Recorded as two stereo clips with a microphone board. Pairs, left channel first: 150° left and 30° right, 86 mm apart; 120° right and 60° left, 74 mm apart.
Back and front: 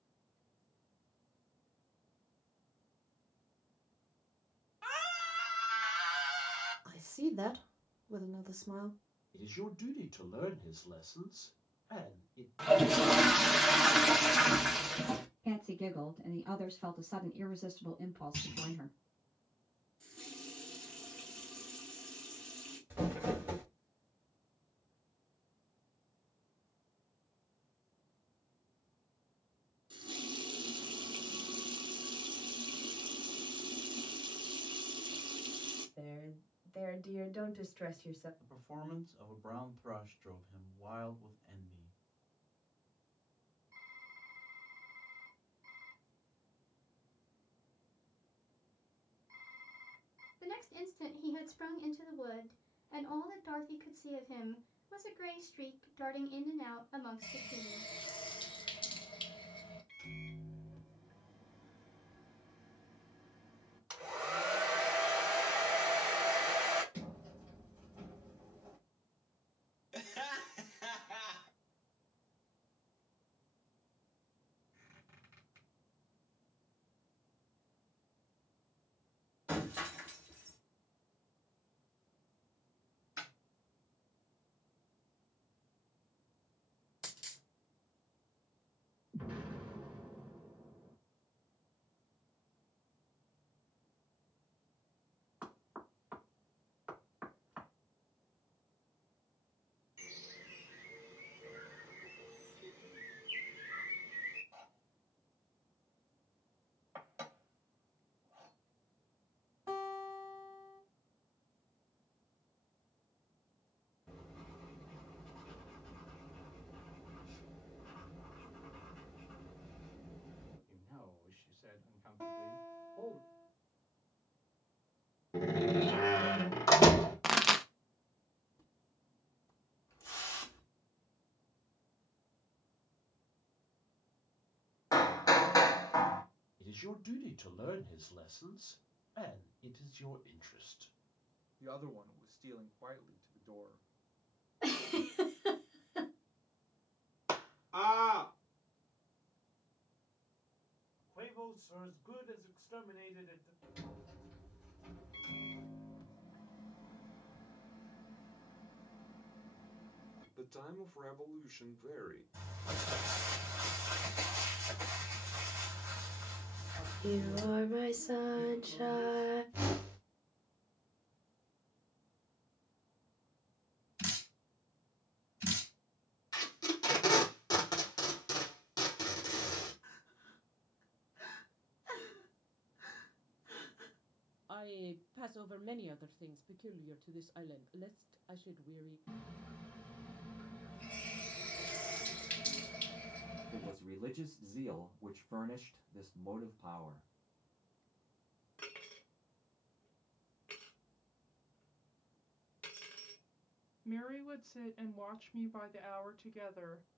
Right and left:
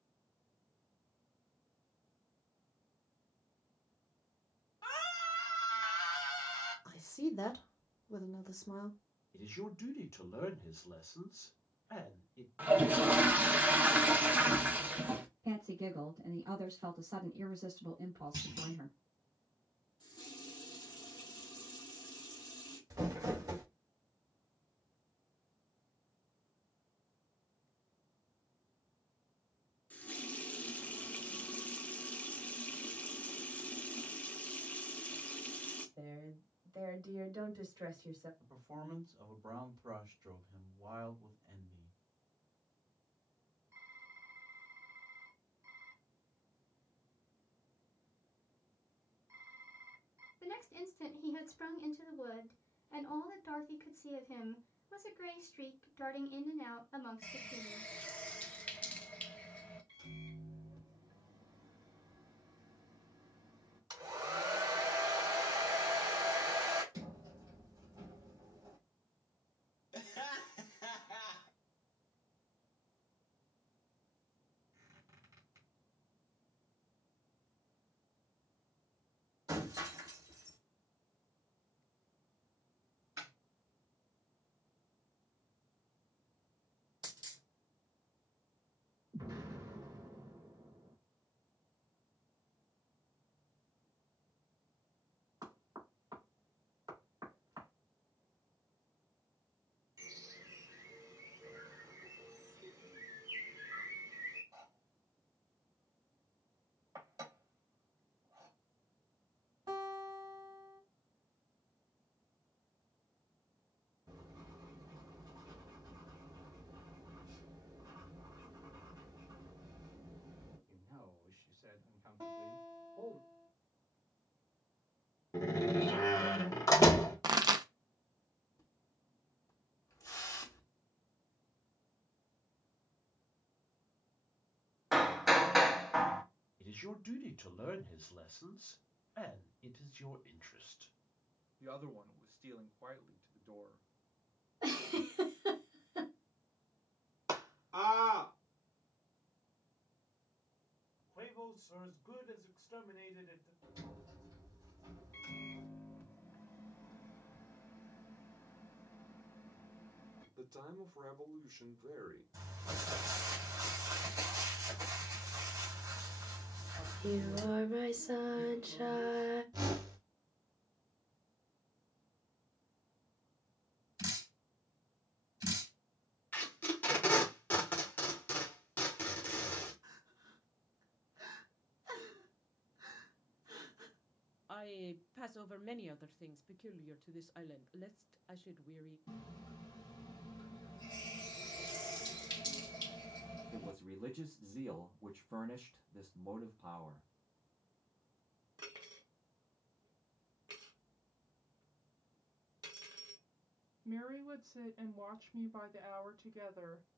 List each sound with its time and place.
4.8 s a scream: 115° right, 1.9 m
6.8 s a woman speaking: 85° right, 1.0 m
9.3 s a man speaking: 170° right, 1.3 m
12.6 s a toilet flushing: 55° left, 0.6 m
15.4 s a woman speaking: 40° left, 2.5 m
18.3 s a clunk: 75° left, 1.8 m
20.0 s a running tap: 125° right, 1.5 m
22.9 s crumpling: 35° left, 2 m
29.9 s a running tap: 55° right, 0.5 m
36.0 s a woman speaking: 55° left, 2.5 m
38.4 s a man speaking: 60° left, 1.8 m
43.7 s typing on a keyboard: 20° left, 2.5 m
50.4 s a woman speaking: 170° right, 1.9 m
57.2 s a running tap: 170° left, 0.7 m
59.9 s a microwave: 60° left, 2 m
63.9 s a hair dryer: 45° left, 3.5 m
66.9 s a sliding door: 40° left, 3 m
69.9 s laughter: 120° right, 1.2 m
74.7 s a squeak: 25° left, 2.5 m
79.5 s breaking glass: 40° left, 3 m
83.2 s a snare drum: 25° left, 2.5 m
87.0 s a dropped coin: 55° left, 3 m
89.1 s an explosion: 45° left, 2.5 m
95.4 s knocking: 45° left, 2.5 m
100.0 s a bird: 25° left, 3 m
104.5 s cutlery clinking: 30° left, 2.5 m
109.7 s a guitar: 35° left, 3 m
114.1 s writing: 65° left, 2.0 m
120.7 s a man speaking: 40° left, 3 m
122.2 s a guitar: 30° left, 1.8 m
125.3 s a door slam: 160° right, 1.2 m
127.2 s a pop: 60° left, 0.6 m
128.6 s a splash: 155° right, 2 m
134.9 s hammering: 145° left, 0.6 m
136.6 s a man speaking: 170° left, 1.1 m
141.6 s a man speaking: 5° left, 0.7 m
144.6 s a giggle: 65° left, 1.5 m
147.3 s a scream: 25° left, 3 m
151.0 s a man speaking: 160° right, 1.8 m
153.6 s a sliding door: 50° left, 3 m
155.1 s a microwave: straight behind, 1.4 m
160.3 s a man speaking: 65° left, 1.3 m
162.3 s crumpling: 30° left, 2.5 m
166.8 s singing: 20° left, 1.4 m
169.5 s a whoosh: 35° left, 1.8 m
174.0 s dripping: 35° left, 3.5 m
176.3 s tape being pulled: straight behind, 1.1 m
179.8 s crying: 90° left, 0.9 m
184.5 s a woman speaking: 35° right, 0.6 m
189.1 s a running tap: 135° right, 1.4 m
193.5 s a man speaking: 5° left, 0.7 m
198.6 s cutlery clinking: 80° left, 1.0 m
203.8 s a woman speaking: 65° left, 1.0 m